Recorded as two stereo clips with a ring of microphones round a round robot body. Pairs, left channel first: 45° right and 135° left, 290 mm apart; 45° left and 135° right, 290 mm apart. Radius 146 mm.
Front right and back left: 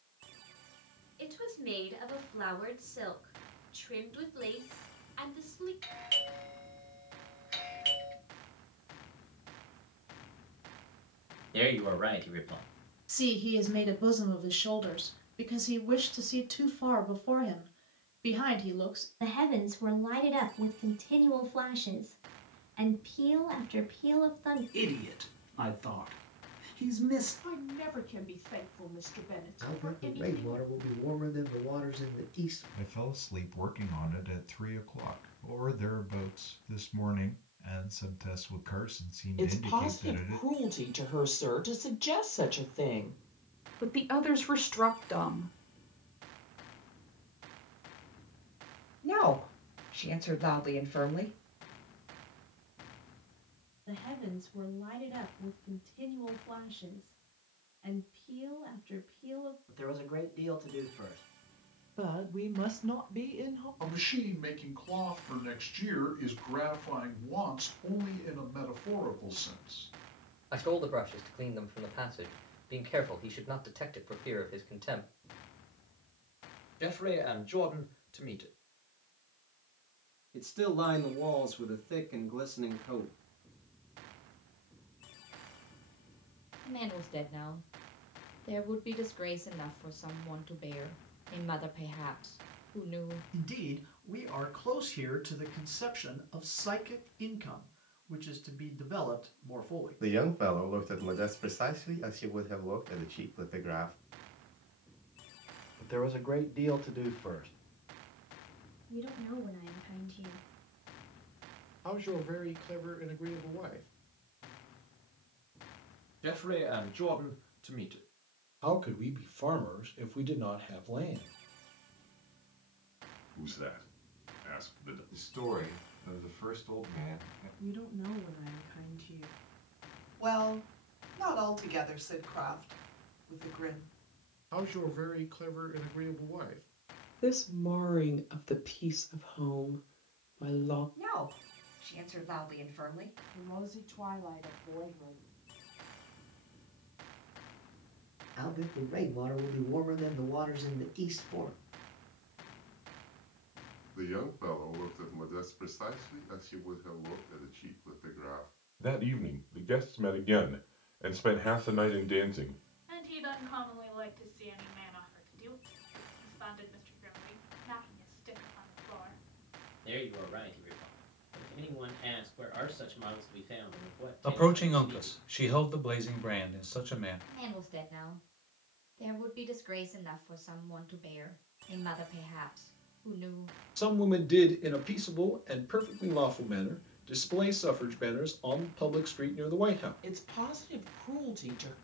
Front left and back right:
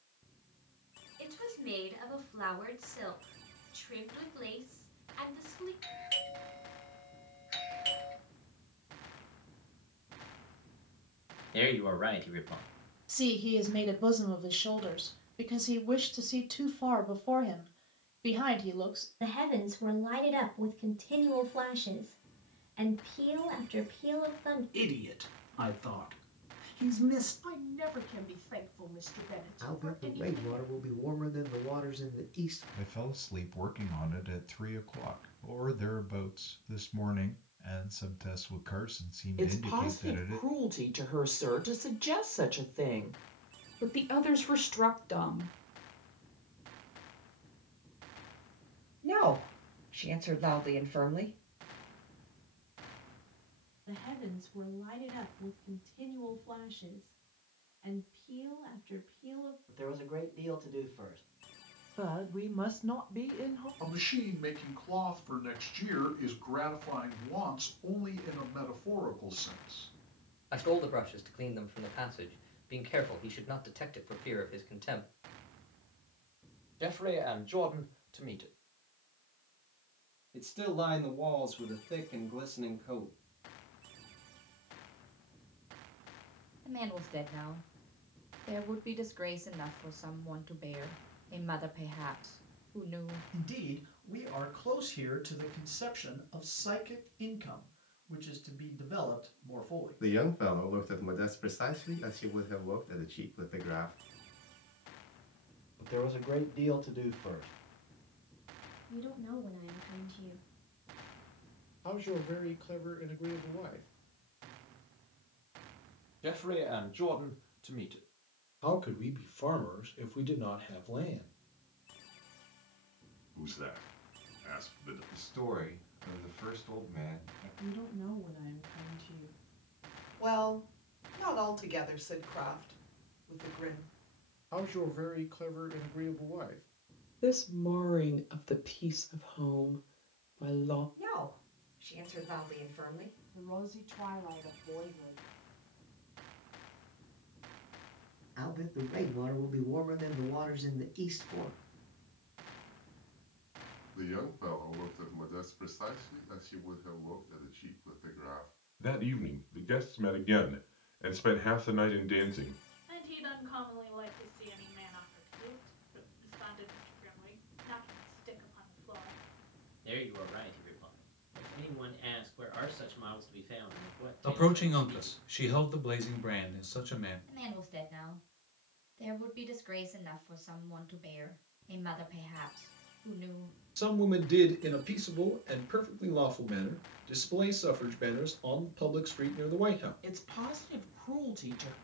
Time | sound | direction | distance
1.2 | a woman speaking | 175° left | 2.5 m
5.8 | a doorbell | 90° left | 3 m
11.5 | a man speaking | 95° left | 1.7 m
13.1 | a woman speaking | 155° left | 1.8 m
19.2 | a woman speaking | 160° left | 1.9 m
24.7 | a man speaking | 175° right | 2 m
27.4 | a woman speaking | 125° right | 1.7 m
29.6 | a man speaking | 50° right | 1.4 m
32.7 | a man speaking | 25° right | 1.4 m
39.4 | a woman speaking | 65° right | 1.1 m
43.8 | a woman speaking | 35° left | 1.0 m
49.0 | a woman speaking | 90° right | 1.1 m
53.9 | a woman speaking | 160° right | 1.9 m
59.7 | a man speaking | 150° left | 3 m
62.0 | a woman speaking | 150° left | 0.9 m
63.8 | a man speaking | 155° left | 3 m
70.5 | a man speaking | 75° left | 1.5 m
76.8 | a man speaking | 70° right | 1.2 m
80.3 | a man speaking | 160° left | 2.5 m
86.7 | a woman speaking | 75° right | 0.9 m
93.3 | a man speaking | 155° left | 3 m
100.0 | a man speaking | 80° left | 1.8 m
105.8 | a man speaking | 35° left | 1.4 m
108.9 | a woman speaking | 150° left | 3 m
111.8 | a man speaking | 55° left | 1.2 m
116.2 | a man speaking | 160° left | 1.4 m
118.6 | a man speaking | 90° left | 1.1 m
123.3 | a man speaking | straight behind | 2.5 m
125.1 | a man speaking | 135° left | 2.5 m
127.6 | a woman speaking | 150° left | 2.0 m
130.2 | a woman speaking | 115° left | 2.5 m
134.5 | a man speaking | 120° left | 1.1 m
137.2 | a woman speaking | 5° right | 0.9 m
140.9 | a woman speaking | 155° left | 3 m
143.3 | a woman speaking | 145° right | 2 m
148.4 | a man speaking | 175° left | 2.5 m
153.9 | a man speaking | 150° left | 3 m
158.8 | a man speaking | 70° left | 1.3 m
162.9 | a woman speaking | 155° left | 3 m
169.8 | a man speaking | 160° right | 1.6 m
174.2 | a man speaking | 40° left | 1.2 m
177.3 | a woman speaking | 170° left | 3 m
183.8 | a man speaking | 130° right | 1.3 m
190.0 | a woman speaking | straight behind | 1.6 m